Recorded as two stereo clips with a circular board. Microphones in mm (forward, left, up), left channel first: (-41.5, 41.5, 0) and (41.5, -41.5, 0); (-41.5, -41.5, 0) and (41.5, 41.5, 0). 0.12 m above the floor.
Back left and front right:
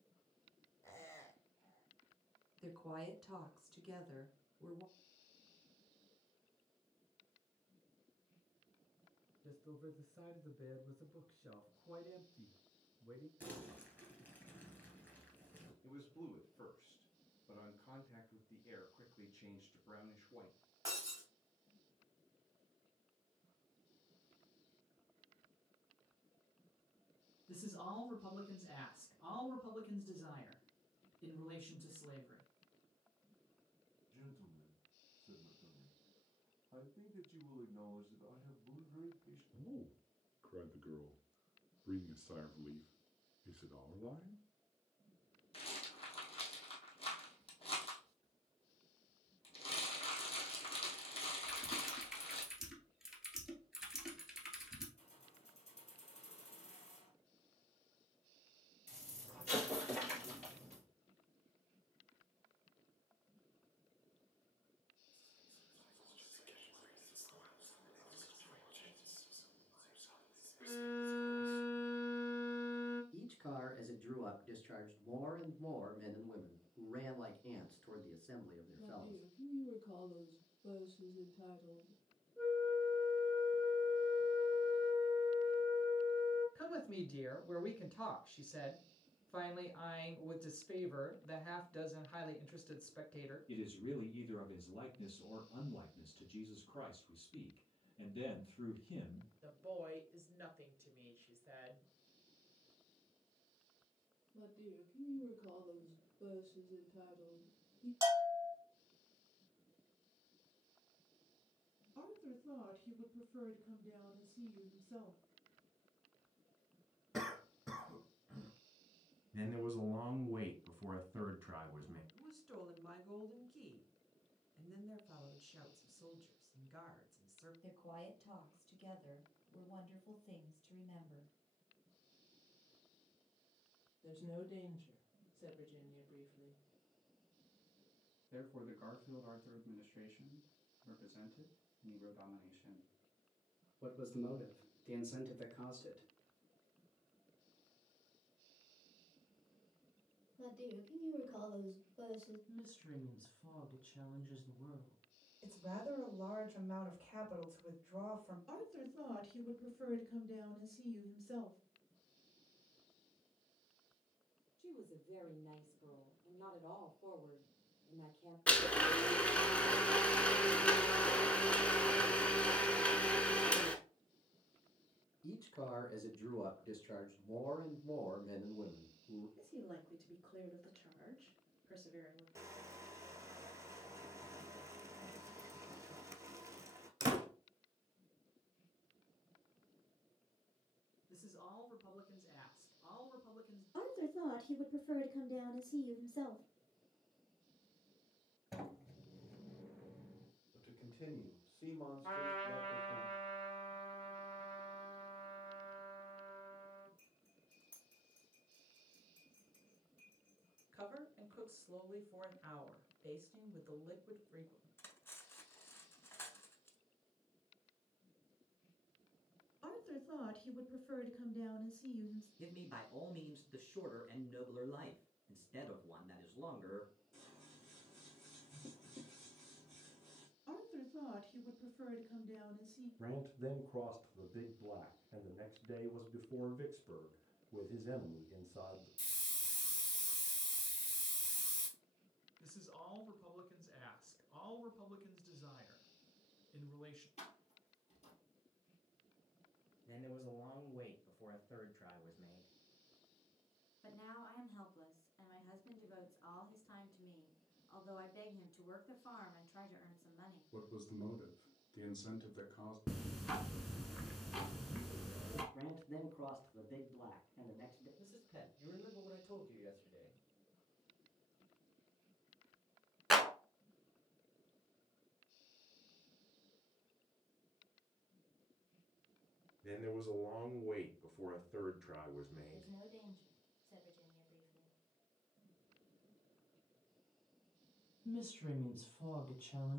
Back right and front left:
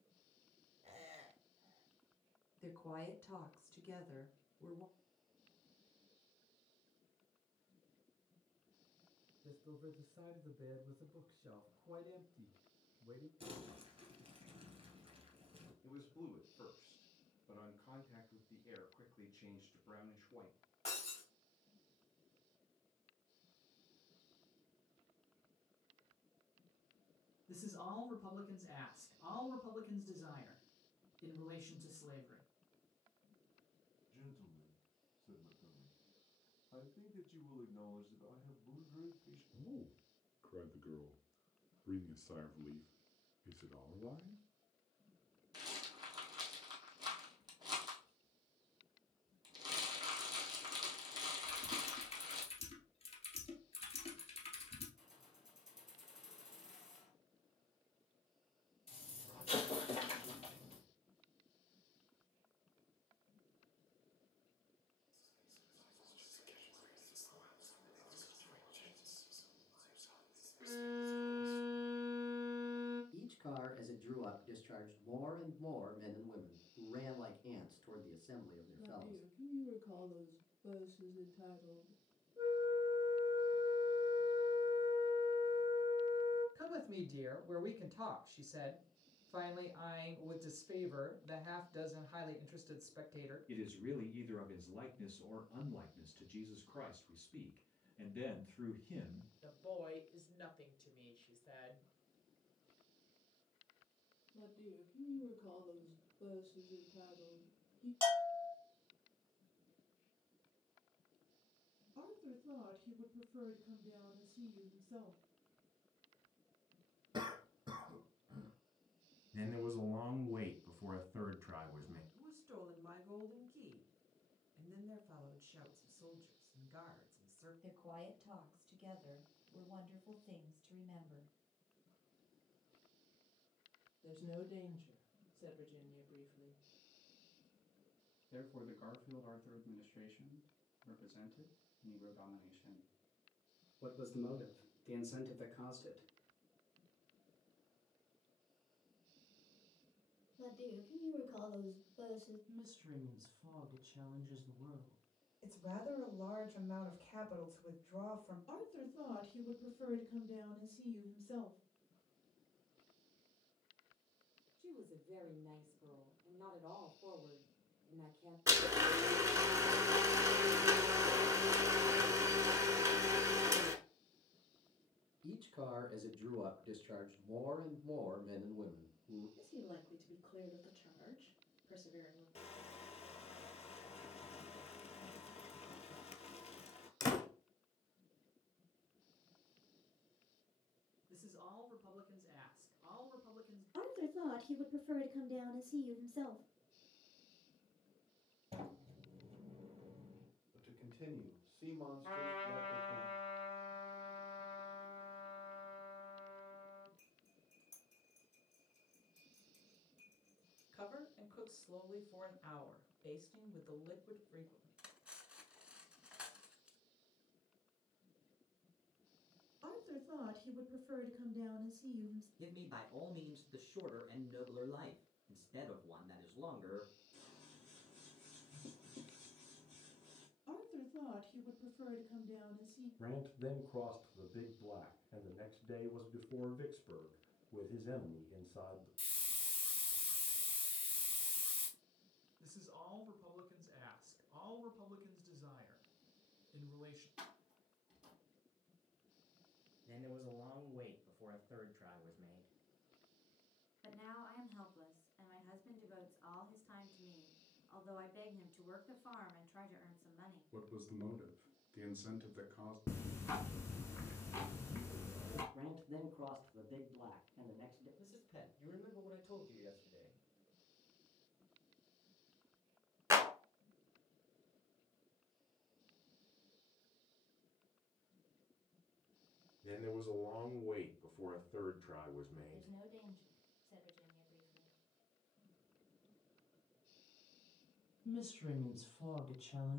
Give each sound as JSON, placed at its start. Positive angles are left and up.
{"t": 0.8, "sound": "a squeak", "azimuth_deg": 65, "distance_m": 0.9}
{"t": 2.6, "sound": "a woman speaking", "azimuth_deg": -130, "distance_m": 1.7}
{"t": 9.4, "sound": "a man speaking", "azimuth_deg": 55, "distance_m": 1.2}
{"t": 13.4, "sound": "crumpling", "azimuth_deg": 65, "distance_m": 1.7}
{"t": 15.8, "sound": "a man speaking", "azimuth_deg": 180, "distance_m": 1.4}
{"t": 20.9, "sound": "breaking glass", "azimuth_deg": -110, "distance_m": 2.0}
{"t": 27.5, "sound": "a man speaking", "azimuth_deg": -175, "distance_m": 1.9}
{"t": 34.1, "sound": "a man speaking", "azimuth_deg": -115, "distance_m": 3.0}
{"t": 39.5, "sound": "a man speaking", "azimuth_deg": -120, "distance_m": 1.2}
{"t": 45.5, "sound": "a rattle", "azimuth_deg": 100, "distance_m": 1.6}
{"t": 51.4, "sound": "typing on a keyboard", "azimuth_deg": -130, "distance_m": 1.2}
{"t": 55.0, "sound": "keys jangling", "azimuth_deg": 130, "distance_m": 2.0}
{"t": 58.9, "sound": "an explosion", "azimuth_deg": -145, "distance_m": 2.5}
{"t": 65.1, "sound": "whispering", "azimuth_deg": -160, "distance_m": 1.2}
{"t": 70.6, "sound": "a violin", "azimuth_deg": 80, "distance_m": 0.7}
{"t": 73.1, "sound": "a man speaking", "azimuth_deg": -150, "distance_m": 1.7}
{"t": 78.8, "sound": "a woman speaking", "azimuth_deg": 160, "distance_m": 1.7}
{"t": 82.4, "sound": "a flute", "azimuth_deg": 75, "distance_m": 1.2}
{"t": 86.5, "sound": "a woman speaking", "azimuth_deg": 70, "distance_m": 1.3}
{"t": 93.5, "sound": "a man speaking", "azimuth_deg": 150, "distance_m": 2.5}
{"t": 99.4, "sound": "a woman speaking", "azimuth_deg": -105, "distance_m": 1.4}
{"t": 104.3, "sound": "a woman speaking", "azimuth_deg": -125, "distance_m": 3.0}
{"t": 108.0, "sound": "a bell", "azimuth_deg": -85, "distance_m": 1.7}
{"t": 112.0, "sound": "a woman speaking", "azimuth_deg": 50, "distance_m": 1.5}
{"t": 117.1, "sound": "a cough", "azimuth_deg": 45, "distance_m": 1.3}
{"t": 119.3, "sound": "a man speaking", "azimuth_deg": 5, "distance_m": 1.1}
{"t": 122.1, "sound": "a woman speaking", "azimuth_deg": 45, "distance_m": 1.2}
{"t": 127.6, "sound": "a woman speaking", "azimuth_deg": 125, "distance_m": 2.5}
{"t": 134.0, "sound": "a woman speaking", "azimuth_deg": -160, "distance_m": 2.0}
{"t": 138.3, "sound": "a man speaking", "azimuth_deg": -115, "distance_m": 2.5}
{"t": 143.8, "sound": "a man speaking", "azimuth_deg": -125, "distance_m": 2.5}
{"t": 150.4, "sound": "a woman speaking", "azimuth_deg": -125, "distance_m": 3.5}
{"t": 152.5, "sound": "a woman speaking", "azimuth_deg": 65, "distance_m": 1.9}
{"t": 155.4, "sound": "a woman speaking", "azimuth_deg": -125, "distance_m": 3.0}
{"t": 158.5, "sound": "a woman speaking", "azimuth_deg": -135, "distance_m": 2.5}
{"t": 164.6, "sound": "a woman speaking", "azimuth_deg": 115, "distance_m": 2.5}
{"t": 168.5, "sound": "a blender", "azimuth_deg": 70, "distance_m": 0.7}
{"t": 175.2, "sound": "a man speaking", "azimuth_deg": 85, "distance_m": 1.9}
{"t": 179.4, "sound": "a woman speaking", "azimuth_deg": -135, "distance_m": 2.0}
{"t": 182.3, "sound": "crushing", "azimuth_deg": -110, "distance_m": 0.6}
{"t": 187.0, "sound": "a door slam", "azimuth_deg": -90, "distance_m": 1.1}
{"t": 191.1, "sound": "a man speaking", "azimuth_deg": 95, "distance_m": 1.1}
{"t": 193.7, "sound": "a woman speaking", "azimuth_deg": 90, "distance_m": 1.9}
{"t": 198.5, "sound": "a sliding door", "azimuth_deg": 45, "distance_m": 0.9}
{"t": 200.5, "sound": "a man speaking", "azimuth_deg": 90, "distance_m": 2.5}
{"t": 202.0, "sound": "a trumpet", "azimuth_deg": -150, "distance_m": 2.0}
{"t": 207.0, "sound": "cutlery clinking", "azimuth_deg": -125, "distance_m": 3.0}
{"t": 210.7, "sound": "a woman speaking", "azimuth_deg": -105, "distance_m": 1.6}
{"t": 214.8, "sound": "cutlery clinking", "azimuth_deg": 110, "distance_m": 0.6}
{"t": 219.6, "sound": "a woman speaking", "azimuth_deg": 65, "distance_m": 1.2}
{"t": 222.4, "sound": "a man speaking", "azimuth_deg": 55, "distance_m": 1.8}
{"t": 227.1, "sound": "scissors", "azimuth_deg": -140, "distance_m": 2.5}
{"t": 230.5, "sound": "a woman speaking", "azimuth_deg": -145, "distance_m": 1.8}
{"t": 233.0, "sound": "a man speaking", "azimuth_deg": -100, "distance_m": 1.8}
{"t": 239.0, "sound": "a hiss", "azimuth_deg": -175, "distance_m": 2.0}
{"t": 242.4, "sound": "a man speaking", "azimuth_deg": 55, "distance_m": 1.1}
{"t": 247.2, "sound": "keys jangling", "azimuth_deg": 125, "distance_m": 2.0}
{"t": 249.9, "sound": "a man speaking", "azimuth_deg": 95, "distance_m": 1.8}
{"t": 253.8, "sound": "a woman speaking", "azimuth_deg": 170, "distance_m": 1.5}
{"t": 260.5, "sound": "a man speaking", "azimuth_deg": 110, "distance_m": 1.7}
{"t": 262.9, "sound": "ticking", "azimuth_deg": -140, "distance_m": 1.1}
{"t": 265.5, "sound": "a man speaking", "azimuth_deg": 70, "distance_m": 2.5}
{"t": 268.0, "sound": "a man speaking", "azimuth_deg": -115, "distance_m": 3.0}
{"t": 273.1, "sound": "a clap", "azimuth_deg": 45, "distance_m": 0.9}
{"t": 279.6, "sound": "a man speaking", "azimuth_deg": -130, "distance_m": 1.6}
{"t": 282.5, "sound": "a woman speaking", "azimuth_deg": -110, "distance_m": 3.0}
{"t": 288.1, "sound": "a woman speaking", "azimuth_deg": -150, "distance_m": 3.0}